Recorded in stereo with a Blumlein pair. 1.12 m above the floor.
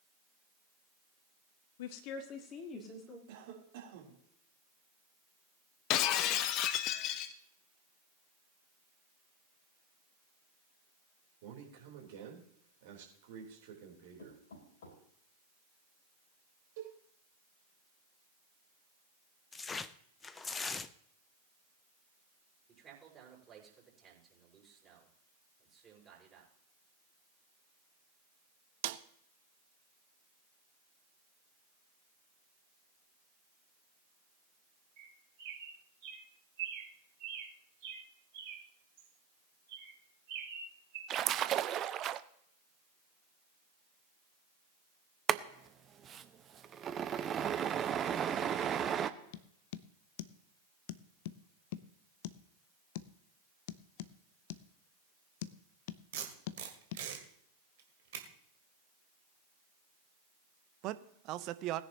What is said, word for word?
We've scarcely seen you since the... Won't he come again? Asked grief-stricken Peter. He trampled down a place for the tent in the loose snow and soon got it up. But I'll set the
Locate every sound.
1.8 s a woman speaking: 55° left, 0.9 m; by 3.2 s 20° left, 2.5 m
3.3 s a cough: 50° right, 3.5 m
5.9 s breaking glass: 40° left, 0.7 m
11.4 s a man speaking: 55° right, 3.5 m
14.2 s knocking: 60° left, 3.5 m
16.8 s a cowbell: 60° right, 6.5 m
19.5 s tearing paper: 15° left, 0.6 m
22.7 s a man speaking: 25° right, 5.5 m
28.8 s a snare drum: 50° right, 0.7 m
35.0 s a bird: 50° right, 5.5 m
41.1 s a splash: 30° right, 0.5 m
45.3 s boiling: 25° right, 0.6 m
49.3 s tapping: 50° left, 0.6 m
56.1 s tape being pulled: 55° right, 1.9 m
60.8 s a man speaking: 40° right, 0.7 m